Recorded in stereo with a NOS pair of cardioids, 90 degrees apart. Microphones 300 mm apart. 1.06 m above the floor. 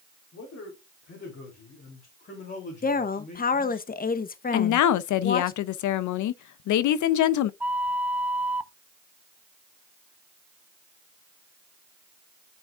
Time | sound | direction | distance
0.3 | a man speaking | 60° left | 3.5 m
2.8 | a woman speaking | 30° left | 0.8 m
4.5 | a woman speaking | 70° left | 0.7 m
7.6 | a flute | 5° right | 0.8 m